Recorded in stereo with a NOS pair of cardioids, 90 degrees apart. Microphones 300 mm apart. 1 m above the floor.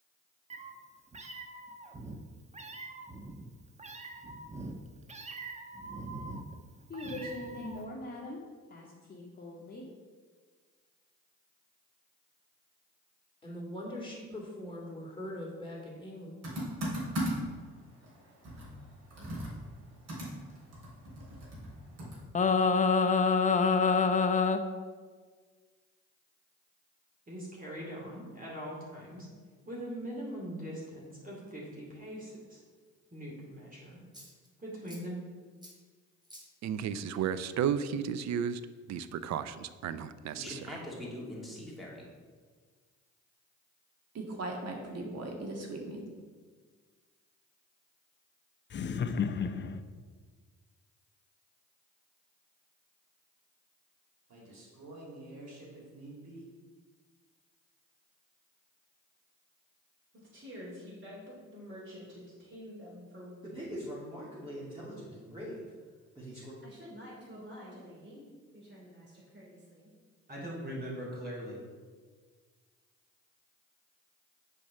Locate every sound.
0.5 s a cat meowing: 25° right, 0.9 m
6.9 s a woman speaking: 30° left, 1.8 m
13.4 s a woman speaking: 15° left, 3 m
16.4 s typing on a keyboard: 60° right, 3.5 m
22.4 s singing: 25° left, 0.6 m
27.3 s a woman speaking: 30° right, 2.5 m
34.1 s a dropped coin: 15° right, 1.9 m
36.6 s a man speaking: 65° right, 0.5 m
40.4 s a man speaking: straight ahead, 3 m
44.1 s a woman speaking: 55° right, 1.9 m
48.7 s laughter: 40° left, 0.7 m
54.3 s a man speaking: 60° right, 4 m
60.1 s a woman speaking: 40° right, 3.5 m
63.4 s a man speaking: 15° right, 2.5 m
66.6 s a woman speaking: 35° right, 3 m
70.3 s a man speaking: 30° right, 3.5 m